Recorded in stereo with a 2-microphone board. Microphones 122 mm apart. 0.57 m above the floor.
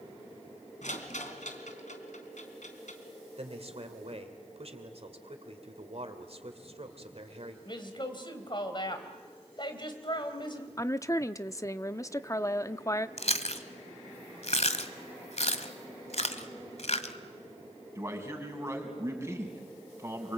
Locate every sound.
0.8 s a rattle: 85° left, 2.5 m
3.4 s a man speaking: 55° right (ahead or behind), 2.5 m
7.7 s a woman speaking: 40° left (ahead or behind), 3.5 m
10.8 s a woman speaking: 25° left (ahead or behind), 0.6 m
13.2 s chewing: 60° left (ahead or behind), 1.3 m
17.9 s a man speaking: 25° right (ahead or behind), 5 m